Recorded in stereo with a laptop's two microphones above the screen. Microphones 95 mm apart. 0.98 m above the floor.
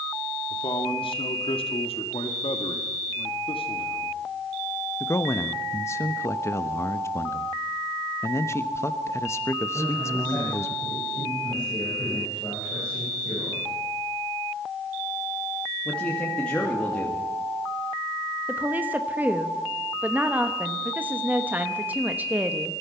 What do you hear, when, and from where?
0.5 s a man speaking: 60° left (ahead or behind), 2 m; by 4.1 s 55° left (ahead or behind), 1.5 m
5.0 s a man speaking: 30° left (ahead or behind), 0.7 m
9.7 s a man speaking: 40° left (ahead or behind), 5 m
15.8 s a man speaking: 10° left (ahead or behind), 2.0 m
18.5 s a woman speaking: 15° right (ahead or behind), 0.8 m